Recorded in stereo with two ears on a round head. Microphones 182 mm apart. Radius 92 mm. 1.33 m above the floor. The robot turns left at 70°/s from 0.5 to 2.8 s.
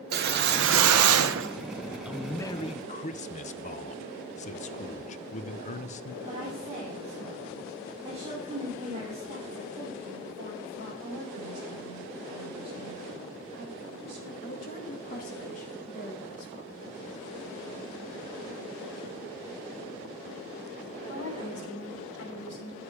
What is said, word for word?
A Merry Christmas, Bob, said Scrooge with an earnest smile. But I say, I shall come and pay my respects at Fulton before I thought all of them was going I will join the parsonage very much for me. All right, Mister Moody, I reasoned,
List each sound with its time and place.
0.1 s a whoosh: 50° right, 0.8 m; by 1.6 s 120° right, 0.8 m
2.0 s a man speaking: 170° right, 0.7 m; by 6.2 s 135° left, 0.7 m
6.2 s a woman speaking: 30° right (ahead or behind), 4.5 m
11.0 s a woman speaking: 50° right (ahead or behind), 5 m
14.4 s a woman speaking: 35° left (ahead or behind), 3 m
21.1 s a woman speaking: 60° left (ahead or behind), 6 m